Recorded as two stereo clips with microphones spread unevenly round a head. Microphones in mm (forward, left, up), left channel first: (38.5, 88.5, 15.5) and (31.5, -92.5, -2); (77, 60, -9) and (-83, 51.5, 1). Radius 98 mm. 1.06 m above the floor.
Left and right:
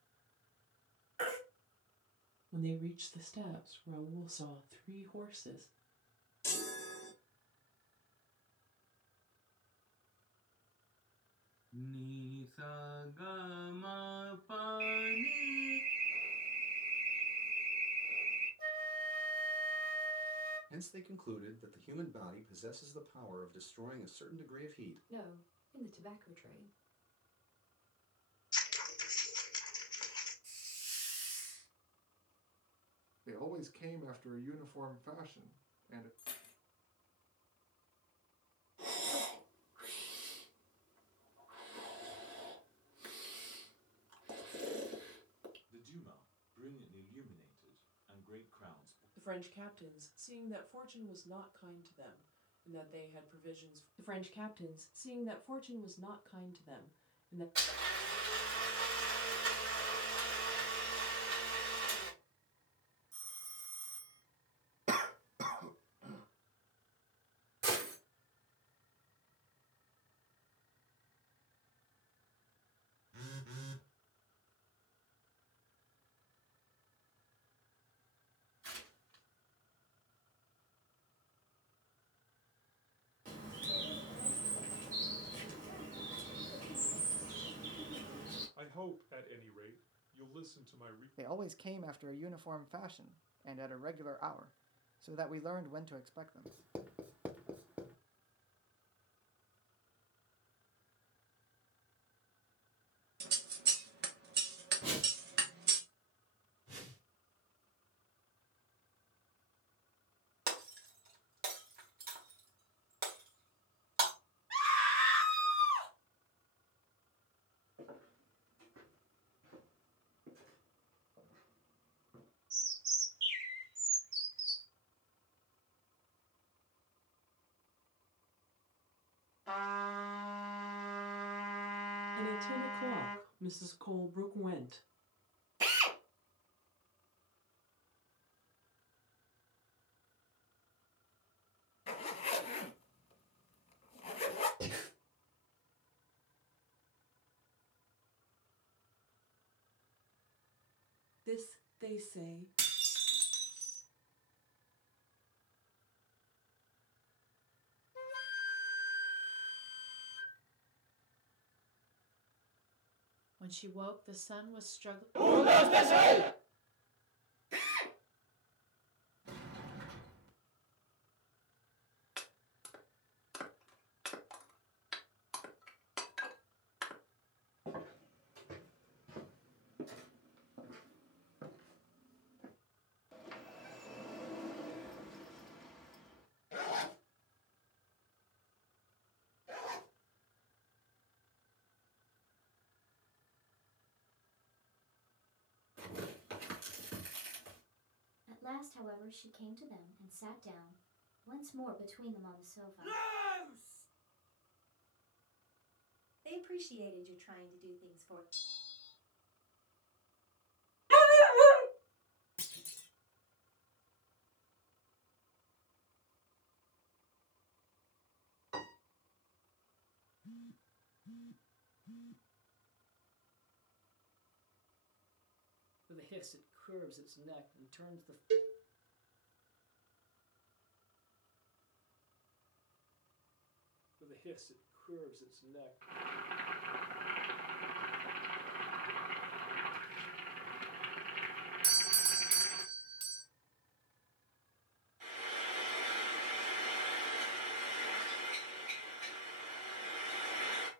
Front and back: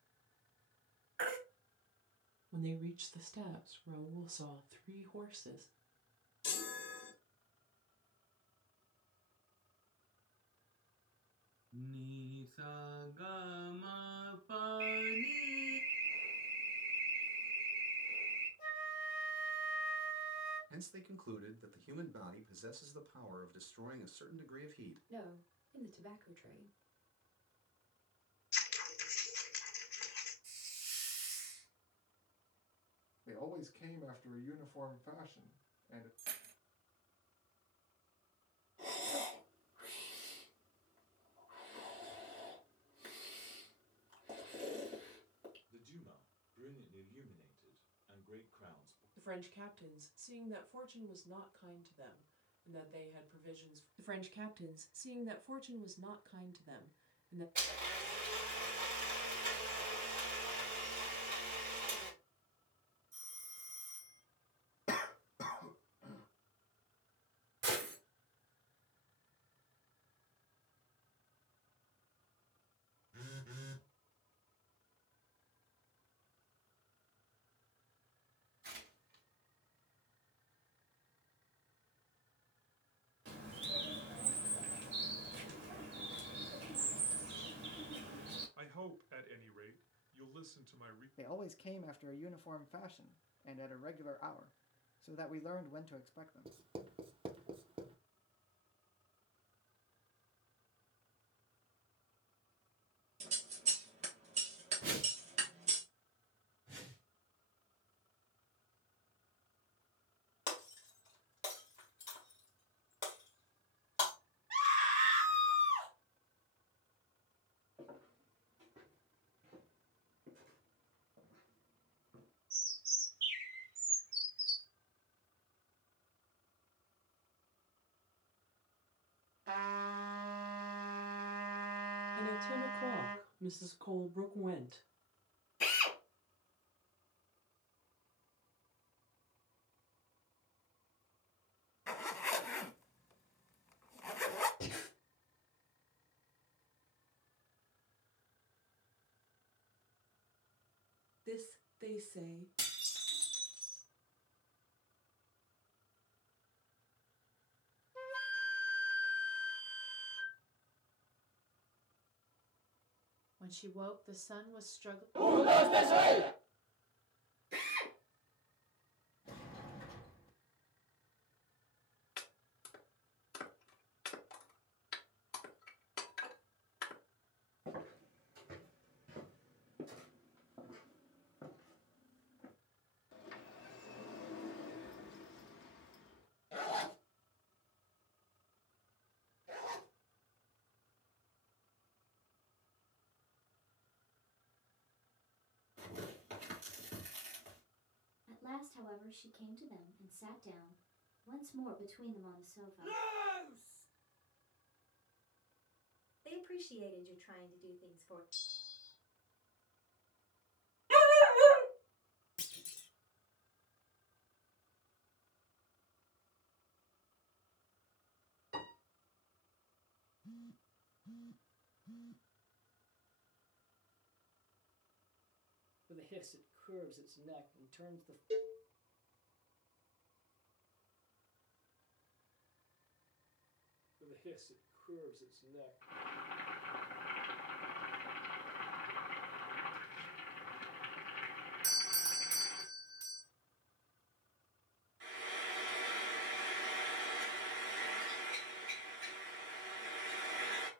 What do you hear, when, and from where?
1.2 s a baby crying: 155° right, 1.3 m
2.5 s a woman speaking: 150° right, 0.8 m
6.4 s a chime: 10° left, 1.1 m
11.7 s singing: straight behind, 1.4 m
14.8 s an alarm: 145° right, 3.5 m
18.6 s a flute: 50° right, 1.3 m
20.7 s a man speaking: 155° right, 1.1 m
25.1 s a woman speaking: 155° right, 3.5 m
28.5 s scissors: 20° left, 1.1 m
30.4 s a hiss: 150° right, 1.8 m
33.3 s a man speaking: 55° right, 1.7 m
36.2 s keys jangling: 155° left, 0.6 m
38.8 s breathing: 110° right, 2.5 m
45.7 s a man speaking: 120° right, 2.5 m
49.2 s a woman speaking: 145° right, 2.0 m
54.0 s a woman speaking: 175° right, 1.0 m
57.5 s a blender: 120° right, 4 m
63.1 s a phone ringing: 115° right, 2.5 m
64.9 s a cough: 45° right, 1.1 m
67.6 s a gunshot: 140° right, 2 m
73.1 s a phone buzzing: 130° right, 1.1 m
78.6 s tearing paper: 125° right, 4 m
83.2 s a bird: 145° right, 1.7 m
88.6 s a man speaking: 160° right, 1.0 m
91.2 s a man speaking: 40° right, 0.5 m
96.5 s writing: 155° right, 0.5 m
103.2 s scissors: 120° right, 1.0 m
104.8 s a whoosh: 155° right, 3.5 m
106.7 s a whoosh: 115° right, 3.5 m
110.5 s breaking glass: 55° right, 1.5 m
114.5 s a scream: 120° right, 3.5 m
117.8 s footsteps: 95° right, 2.5 m; by 122.3 s 160° right, 3 m
122.5 s a bird: 130° right, 4 m
129.5 s a trumpet: 175° left, 0.9 m
132.2 s a woman speaking: 125° right, 1.8 m
135.6 s a drill: 25° right, 2 m
141.9 s a zipper: 70° left, 1.0 m
144.6 s breathing: 25° right, 1.8 m
151.3 s a woman speaking: 130° right, 1.5 m
152.6 s dishes clattering: 105° right, 1.0 m
157.9 s a flute: 80° left, 0.5 m
163.4 s a woman speaking: 110° right, 0.8 m
165.2 s a shout: 120° right, 0.5 m
167.5 s a drill: 130° right, 2.5 m
169.2 s a sliding door: 60° right, 1.5 m
172.2 s chopping: 5° right, 1.3 m
177.7 s footsteps: 155° right, 2.5 m; by 182.6 s 50° right, 2 m
183.1 s a sliding door: straight ahead, 0.9 m
186.5 s a zipper: 45° left, 1.1 m
189.5 s a zipper: 130° right, 3 m
195.8 s tearing paper: 120° right, 2.5 m
198.3 s a woman speaking: 105° right, 2.5 m
202.8 s a shout: 120° right, 3.5 m
206.2 s a woman speaking: 45° right, 2.5 m
208.3 s a bell: 20° left, 0.7 m
210.9 s a dog barking: 135° right, 1.6 m
212.4 s a clunk: 15° left, 1.0 m
218.5 s a piano: 130° right, 4 m
220.2 s a phone buzzing: 65° left, 0.6 m
225.9 s a man speaking: 125° right, 1.2 m
228.3 s a cowbell: 110° right, 0.6 m
234.0 s a man speaking: 120° right, 2.5 m
235.8 s boiling: 50° right, 1.2 m
241.6 s a doorbell: 115° right, 0.5 m
245.0 s frying: 150° right, 3.5 m